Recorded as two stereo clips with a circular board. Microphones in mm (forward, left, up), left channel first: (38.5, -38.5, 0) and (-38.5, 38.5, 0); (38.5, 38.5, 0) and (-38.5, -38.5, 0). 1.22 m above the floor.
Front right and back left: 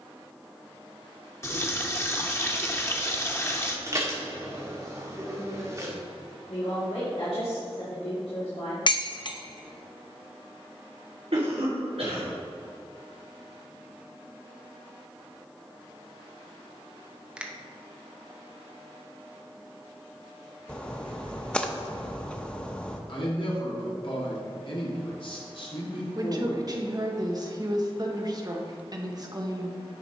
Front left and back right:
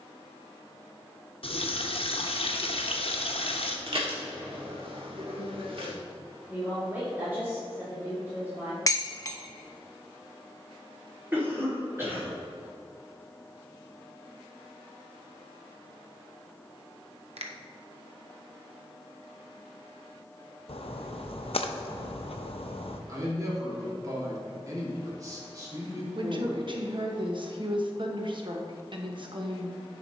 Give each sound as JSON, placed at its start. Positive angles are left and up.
{"t": 1.4, "sound": "a running tap", "azimuth_deg": 20, "distance_m": 0.9}
{"t": 3.9, "sound": "dishes clattering", "azimuth_deg": -165, "distance_m": 1.9}
{"t": 6.5, "sound": "a woman speaking", "azimuth_deg": -65, "distance_m": 2.0}
{"t": 8.9, "sound": "dishes clattering", "azimuth_deg": -10, "distance_m": 0.7}
{"t": 11.3, "sound": "a cough", "azimuth_deg": 160, "distance_m": 3.0}
{"t": 17.4, "sound": "a finger snap", "azimuth_deg": -145, "distance_m": 0.9}
{"t": 20.7, "sound": "a splash", "azimuth_deg": 35, "distance_m": 0.7}
{"t": 23.1, "sound": "a man speaking", "azimuth_deg": -80, "distance_m": 2.5}
{"t": 26.1, "sound": "a woman speaking", "azimuth_deg": -175, "distance_m": 1.2}